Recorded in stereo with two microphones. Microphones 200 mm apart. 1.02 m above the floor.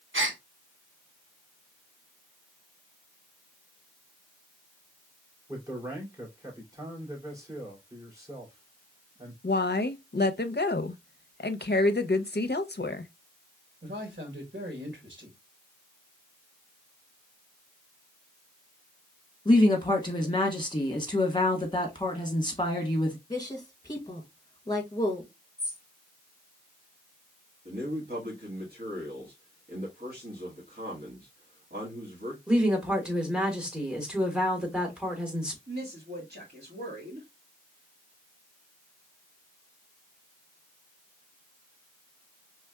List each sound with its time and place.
0.1 s a gasp: 85° right, 0.9 m
5.5 s a man speaking: 15° right (ahead or behind), 2.5 m
9.4 s a woman speaking: 60° left (ahead or behind), 0.6 m
13.8 s a man speaking: 70° right (ahead or behind), 2.0 m
19.4 s a woman speaking: 25° left (ahead or behind), 1.5 m
23.3 s a woman speaking: 20° left (ahead or behind), 1.6 m
25.6 s a bird: 60° right (ahead or behind), 1.7 m
27.6 s a man speaking: 50° right (ahead or behind), 1.7 m
32.5 s a woman speaking: 5° right (ahead or behind), 1.6 m
35.7 s a woman speaking: 55° right (ahead or behind), 1.9 m